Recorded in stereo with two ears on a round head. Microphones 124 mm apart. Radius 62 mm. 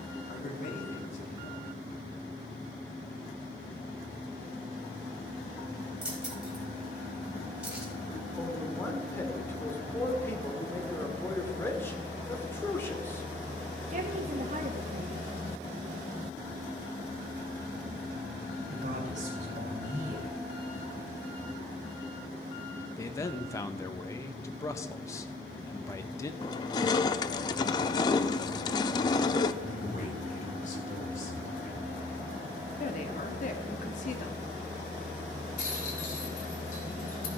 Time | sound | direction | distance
0.3 | a man speaking | 55° left (ahead or behind) | 2.5 m
6.0 | keys jangling | 10° right (ahead or behind) | 4 m
8.4 | a man speaking | 15° left (ahead or behind) | 2 m
13.9 | a woman speaking | 55° right (ahead or behind) | 1.2 m
18.7 | a man speaking | 60° right (ahead or behind) | 3.5 m
23.0 | a man speaking | 20° left (ahead or behind) | 0.7 m
26.4 | crushing | 30° left (ahead or behind) | 0.5 m
29.6 | a man speaking | 60° left (ahead or behind) | 3.5 m
32.8 | a woman speaking | 60° left (ahead or behind) | 1.7 m
35.6 | a rattle | 60° left (ahead or behind) | 3 m